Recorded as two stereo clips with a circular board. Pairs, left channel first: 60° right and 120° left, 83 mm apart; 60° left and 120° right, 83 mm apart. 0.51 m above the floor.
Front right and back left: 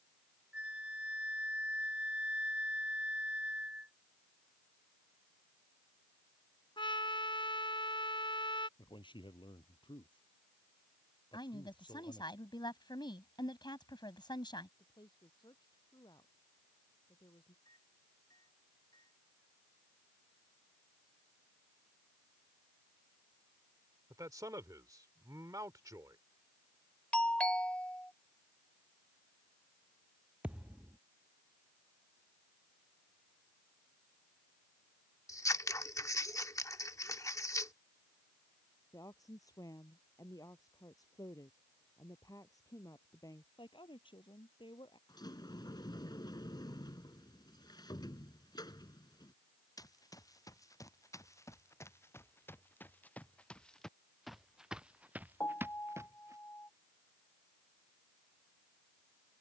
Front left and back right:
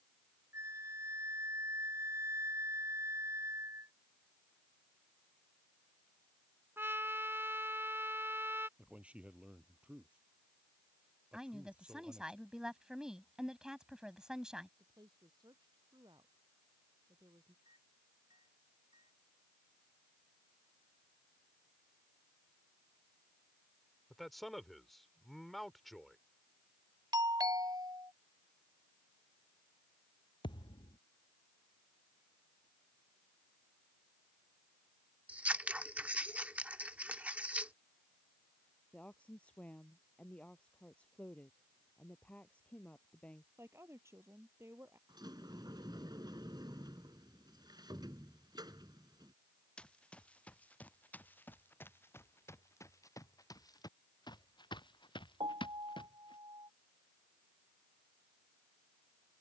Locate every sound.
0.5 s a flute: 165° right
6.8 s a trumpet: 60° right
8.8 s a man speaking: 45° right
11.3 s a woman speaking: 40° right
14.8 s a woman speaking: 90° right
17.6 s a microwave: 95° right
24.1 s a man speaking: 150° left
27.1 s a doorbell: 130° right
30.4 s a thud: 45° left
35.3 s scissors: 55° right
38.9 s a woman speaking: 15° right
43.6 s a woman speaking: 65° right
45.1 s a sliding door: 90° right
49.8 s running footsteps: 20° right; by 56.4 s 70° left
55.4 s a piano: 120° right